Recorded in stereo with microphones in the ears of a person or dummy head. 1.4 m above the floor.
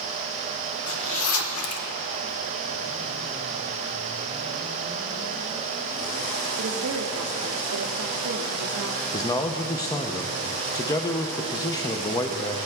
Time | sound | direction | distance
0.9 | a zipper | 75° left (ahead or behind) | 1.3 m
6.6 | a woman speaking | 65° right (ahead or behind) | 1.0 m
9.1 | a man speaking | 20° left (ahead or behind) | 0.7 m